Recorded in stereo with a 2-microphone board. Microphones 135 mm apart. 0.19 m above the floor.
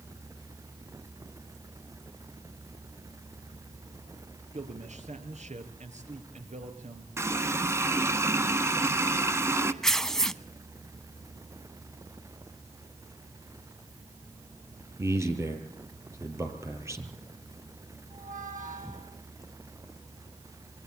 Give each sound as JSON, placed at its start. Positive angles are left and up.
{"t": 4.5, "sound": "a man speaking", "side_deg": -60, "distance_m": 4.0}
{"t": 7.2, "sound": "a running tap", "side_deg": -20, "distance_m": 1.2}
{"t": 9.8, "sound": "tearing paper", "side_deg": 5, "distance_m": 0.9}
{"t": 15.0, "sound": "a man speaking", "side_deg": -20, "distance_m": 4.5}
{"t": 18.1, "sound": "a squeak", "side_deg": -70, "distance_m": 6.5}